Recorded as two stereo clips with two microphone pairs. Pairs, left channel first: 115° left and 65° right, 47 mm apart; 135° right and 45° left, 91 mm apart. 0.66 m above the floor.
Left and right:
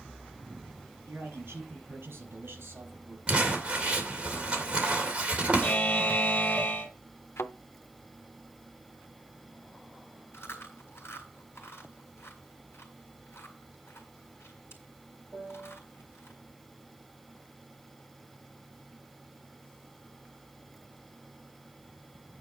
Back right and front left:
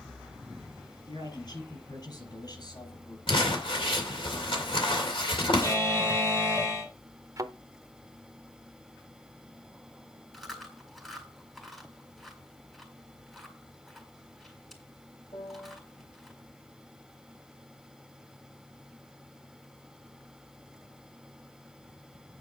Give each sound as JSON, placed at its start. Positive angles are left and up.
{"t": 1.1, "sound": "a man speaking", "azimuth_deg": -100, "distance_m": 7.0}
{"t": 3.3, "sound": "crumpling", "azimuth_deg": -130, "distance_m": 2.5}
{"t": 5.6, "sound": "a buzzer", "azimuth_deg": 170, "distance_m": 3.5}
{"t": 7.4, "sound": "a thud", "azimuth_deg": 95, "distance_m": 0.7}
{"t": 10.3, "sound": "chewing", "azimuth_deg": 135, "distance_m": 4.0}
{"t": 15.3, "sound": "a piano", "azimuth_deg": -135, "distance_m": 7.5}